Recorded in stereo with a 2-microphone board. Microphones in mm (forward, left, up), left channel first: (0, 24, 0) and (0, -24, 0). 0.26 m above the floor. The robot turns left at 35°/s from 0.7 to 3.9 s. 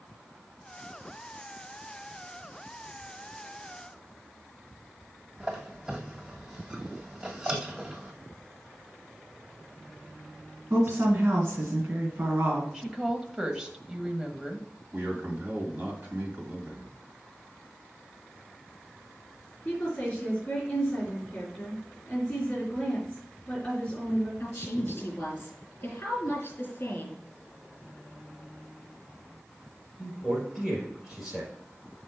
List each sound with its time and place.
5.4 s a squeak: 15° right (ahead or behind), 1.4 m
10.7 s a woman speaking: 55° right (ahead or behind), 2 m
12.7 s a woman speaking: 15° right (ahead or behind), 1.1 m
14.9 s a man speaking: 45° right (ahead or behind), 2 m
19.6 s a woman speaking: 20° left (ahead or behind), 3 m
24.4 s a woman speaking: 50° left (ahead or behind), 3 m
30.0 s a man speaking: 5° right (ahead or behind), 4 m